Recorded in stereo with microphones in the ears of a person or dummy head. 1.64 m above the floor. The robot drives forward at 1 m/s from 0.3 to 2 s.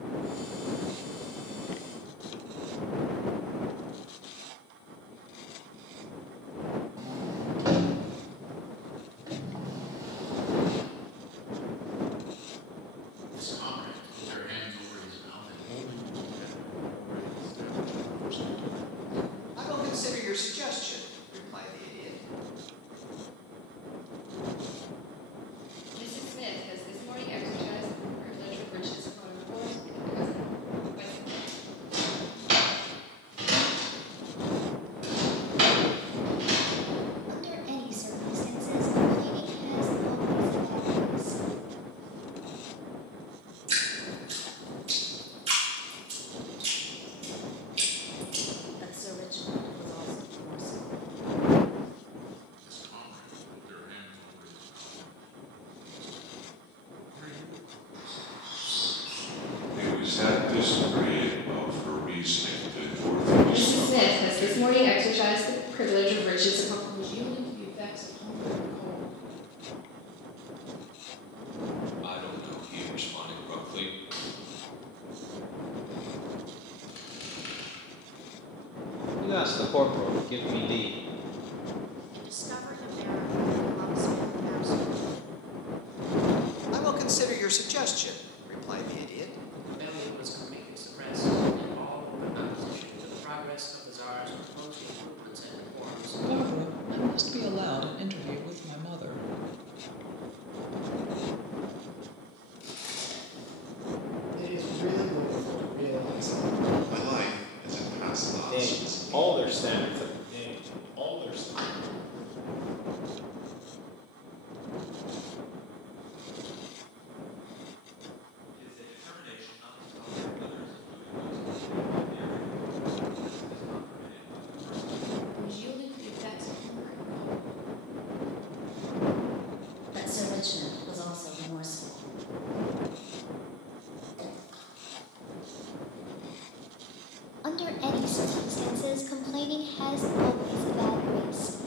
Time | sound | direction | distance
7.0 | a sliding door | 20° right (ahead or behind) | 0.7 m
13.3 | a man speaking | 50° right (ahead or behind) | 2.5 m
15.7 | a man speaking | 50° left (ahead or behind) | 1.1 m
19.6 | a man speaking | centre (ahead or behind) | 2 m
26.0 | a woman speaking | 30° left (ahead or behind) | 2.5 m
31.3 | a drawer | 35° right (ahead or behind) | 1.9 m
37.3 | a woman speaking | 40° right (ahead or behind) | 0.8 m
43.7 | dripping | 30° right (ahead or behind) | 1.5 m
48.8 | a woman speaking | 10° left (ahead or behind) | 1.0 m
52.6 | a man speaking | 65° right (ahead or behind) | 1.0 m
57.9 | a squeak | 35° right (ahead or behind) | 2.5 m
59.8 | a man speaking | centre (ahead or behind) | 1.9 m
63.5 | a woman speaking | 60° left (ahead or behind) | 1.5 m
66.9 | a woman speaking | 40° left (ahead or behind) | 3 m
72.0 | a man speaking | 55° left (ahead or behind) | 2 m
74.1 | a snare drum | 5° left (ahead or behind) | 2.5 m
76.9 | a squeak | 60° left (ahead or behind) | 2 m
79.2 | a man speaking | 15° left (ahead or behind) | 0.7 m
82.1 | a woman speaking | 65° right (ahead or behind) | 0.8 m
86.7 | a man speaking | 75° left (ahead or behind) | 0.7 m
89.6 | a man speaking | 60° right (ahead or behind) | 1.2 m
96.3 | a woman speaking | 35° right (ahead or behind) | 0.8 m
102.6 | cutlery clinking | 60° left (ahead or behind) | 2 m
104.4 | a man speaking | 75° right (ahead or behind) | 1.2 m
106.9 | a man speaking | 40° right (ahead or behind) | 1.0 m
108.4 | a man speaking | 15° left (ahead or behind) | 1.1 m
110.2 | a man speaking | 60° left (ahead or behind) | 2 m
111.5 | a clap | 5° right (ahead or behind) | 3 m
118.5 | a man speaking | 70° left (ahead or behind) | 2.5 m
125.4 | a woman speaking | 40° left (ahead or behind) | 0.7 m
129.9 | a woman speaking | 25° left (ahead or behind) | 1.4 m
134.2 | dripping | 50° right (ahead or behind) | 3 m
137.4 | a woman speaking | 25° left (ahead or behind) | 0.9 m